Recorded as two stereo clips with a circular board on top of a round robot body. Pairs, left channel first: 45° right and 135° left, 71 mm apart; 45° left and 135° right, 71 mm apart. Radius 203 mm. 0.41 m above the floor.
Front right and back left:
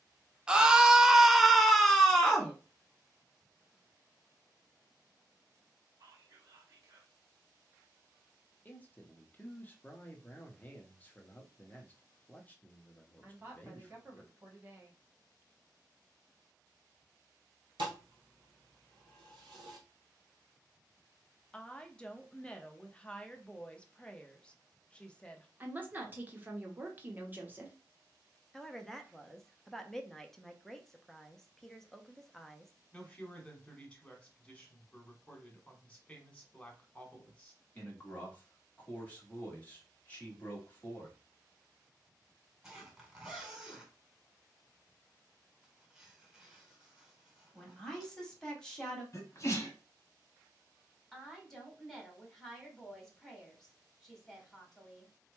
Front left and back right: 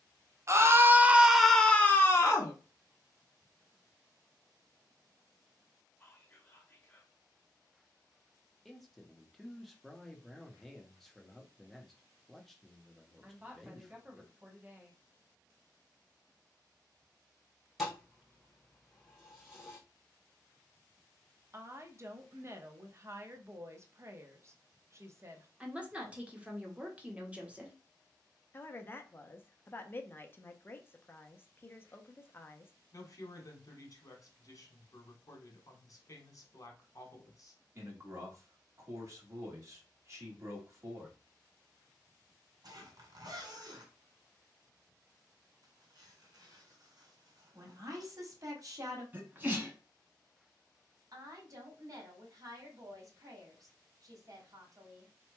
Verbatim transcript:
Ah! Instantly, two spry brown hands from out the nest clutched me with a most I'm bought by the government grip. for today. I don't meddle with hired boys' prayers, she said. I must not take you from your work, you know, Joseph. However that was, about midnight, to my great surprise, Peters opened his eyes. No fewer than thirty-two expeditions were reported on his famous black obelisk. In a gruff, coarse voice, she broke forth. When I suspect Shadow... I don't meddle with hired boys' prayers, she said haughtily.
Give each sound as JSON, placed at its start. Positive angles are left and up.
{"t": 0.5, "sound": "a scream", "azimuth_deg": -150, "distance_m": 0.9}
{"t": 6.0, "sound": "whispering", "azimuth_deg": 95, "distance_m": 1.3}
{"t": 8.7, "sound": "a man speaking", "azimuth_deg": -40, "distance_m": 1.1}
{"t": 13.2, "sound": "a woman speaking", "azimuth_deg": 170, "distance_m": 1.6}
{"t": 17.8, "sound": "a thud", "azimuth_deg": 135, "distance_m": 0.9}
{"t": 21.5, "sound": "a woman speaking", "azimuth_deg": -115, "distance_m": 0.9}
{"t": 25.6, "sound": "a woman speaking", "azimuth_deg": 170, "distance_m": 1.3}
{"t": 28.5, "sound": "a woman speaking", "azimuth_deg": 35, "distance_m": 0.9}
{"t": 32.9, "sound": "a woman speaking", "azimuth_deg": 30, "distance_m": 1.7}
{"t": 37.8, "sound": "a man speaking", "azimuth_deg": -105, "distance_m": 1.9}
{"t": 42.6, "sound": "a zipper", "azimuth_deg": -145, "distance_m": 1.8}
{"t": 47.5, "sound": "a woman speaking", "azimuth_deg": -125, "distance_m": 1.8}
{"t": 49.1, "sound": "a sneeze", "azimuth_deg": -75, "distance_m": 2.0}
{"t": 51.1, "sound": "a woman speaking", "azimuth_deg": -130, "distance_m": 1.8}